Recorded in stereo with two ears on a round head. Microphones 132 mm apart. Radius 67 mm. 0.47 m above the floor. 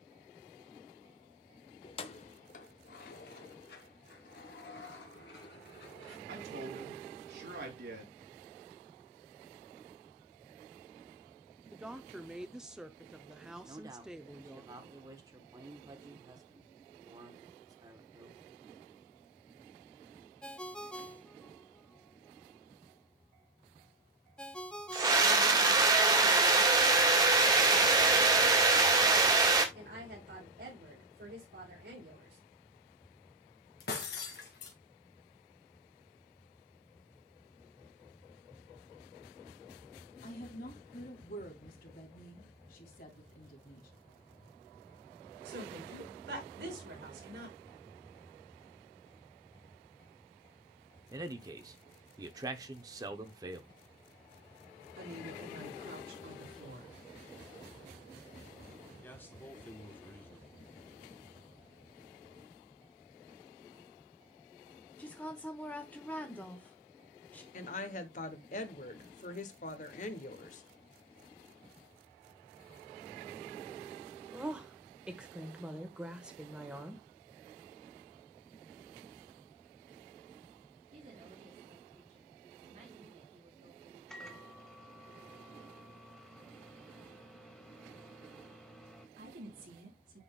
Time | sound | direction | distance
1.8 | keys jangling | 35° left (ahead or behind) | 0.7 m
6.3 | a man speaking | 75° right (ahead or behind) | 3 m
11.7 | a woman speaking | 5° right (ahead or behind) | 0.7 m
13.6 | a man speaking | 25° right (ahead or behind) | 1.2 m
20.4 | a ringtone | 5° left (ahead or behind) | 0.9 m
24.9 | a scream | 25° right (ahead or behind) | 1.8 m
29.8 | a woman speaking | 80° right | 5 m
33.8 | breaking glass | 70° left (ahead or behind) | 2 m
40.2 | a woman speaking | 65° left (ahead or behind) | 2.5 m
45.5 | a woman speaking | 80° right | 5 m
51.1 | a man speaking | 25° right (ahead or behind) | 0.8 m
55.0 | a woman speaking | 80° right | 4.5 m
59.0 | a man speaking | 15° left (ahead or behind) | 1.2 m
65.0 | a woman speaking | 10° left (ahead or behind) | 1.1 m
67.5 | a woman speaking | 55° left (ahead or behind) | 1.2 m
74.3 | a woman speaking | 5° right (ahead or behind) | 1.5 m
80.9 | a woman speaking | 55° right (ahead or behind) | 3 m
84.1 | a microwave | 5° left (ahead or behind) | 1.5 m
89.2 | a woman speaking | 75° right (ahead or behind) | 4.5 m